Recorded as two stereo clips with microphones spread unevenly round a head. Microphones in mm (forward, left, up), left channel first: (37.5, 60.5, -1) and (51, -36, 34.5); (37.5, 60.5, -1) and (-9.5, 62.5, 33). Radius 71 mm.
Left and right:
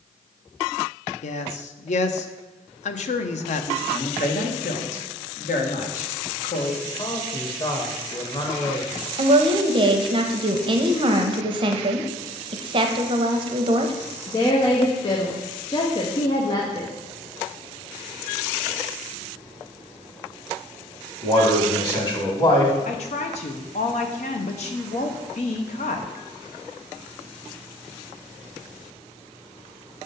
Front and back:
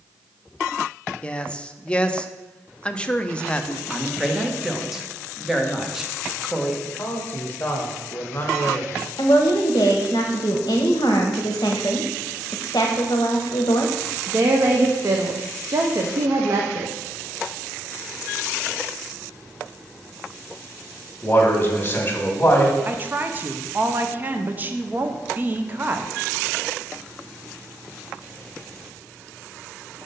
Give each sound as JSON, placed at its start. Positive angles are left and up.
{"t": 1.2, "sound": "a man speaking", "azimuth_deg": 90, "distance_m": 0.6}
{"t": 3.9, "sound": "a woman speaking", "azimuth_deg": 110, "distance_m": 1.0}
{"t": 6.8, "sound": "a man speaking", "azimuth_deg": 50, "distance_m": 1.0}
{"t": 9.2, "sound": "a woman speaking", "azimuth_deg": -70, "distance_m": 0.7}
{"t": 14.3, "sound": "a woman speaking", "azimuth_deg": 140, "distance_m": 0.7}
{"t": 21.2, "sound": "a man speaking", "azimuth_deg": 60, "distance_m": 1.9}
{"t": 22.9, "sound": "a woman speaking", "azimuth_deg": 135, "distance_m": 0.7}